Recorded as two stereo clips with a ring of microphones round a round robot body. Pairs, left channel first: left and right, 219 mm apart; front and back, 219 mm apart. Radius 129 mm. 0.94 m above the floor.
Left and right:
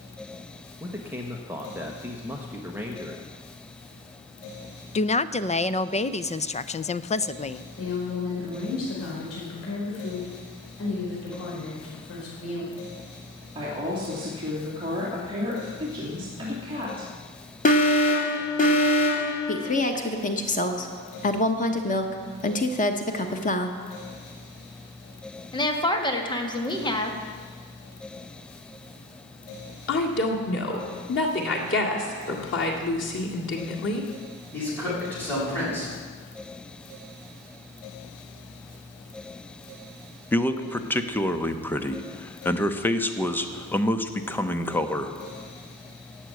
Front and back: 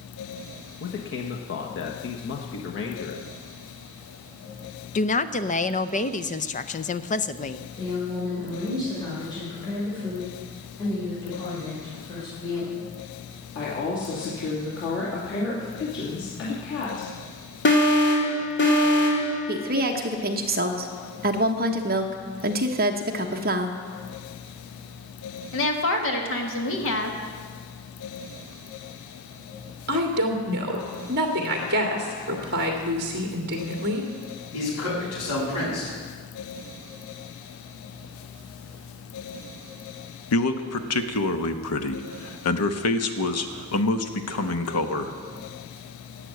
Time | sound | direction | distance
0.8 | a man speaking | 10° right | 1.3 m
5.0 | a woman speaking | 40° left | 0.5 m
7.8 | a woman speaking | 75° left | 4.5 m
13.6 | a woman speaking | 25° right | 2.5 m
17.6 | an alarm | 40° left | 4 m
19.5 | a woman speaking | 140° left | 1.0 m
25.5 | a woman speaking | 20° left | 1.8 m
29.9 | a woman speaking | 130° left | 2 m
34.5 | a man speaking | 10° left | 7.5 m
40.3 | a man speaking | 10° left | 1.0 m